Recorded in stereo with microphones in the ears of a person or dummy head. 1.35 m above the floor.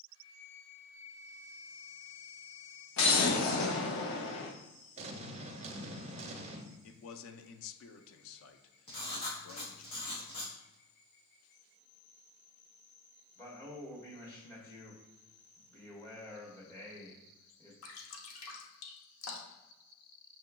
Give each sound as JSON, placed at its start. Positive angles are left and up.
{"t": 0.1, "sound": "a flute", "side_deg": 70, "distance_m": 1.5}
{"t": 3.0, "sound": "an explosion", "side_deg": 65, "distance_m": 0.8}
{"t": 5.0, "sound": "an explosion", "side_deg": -35, "distance_m": 0.6}
{"t": 6.8, "sound": "a man speaking", "side_deg": 65, "distance_m": 0.6}
{"t": 8.9, "sound": "writing", "side_deg": 25, "distance_m": 0.7}
{"t": 13.3, "sound": "a man speaking", "side_deg": 15, "distance_m": 1.5}
{"t": 17.8, "sound": "dripping", "side_deg": 70, "distance_m": 1.1}